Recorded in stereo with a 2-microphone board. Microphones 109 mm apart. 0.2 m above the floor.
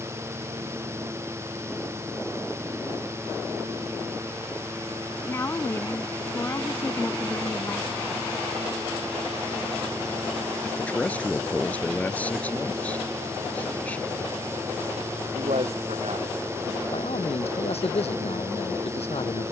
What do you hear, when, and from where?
5.3 s a woman speaking: 25° left (ahead or behind)
10.6 s a man speaking: 15° left (ahead or behind)
15.3 s a man speaking: 80° right
16.9 s a man speaking: 70° left (ahead or behind)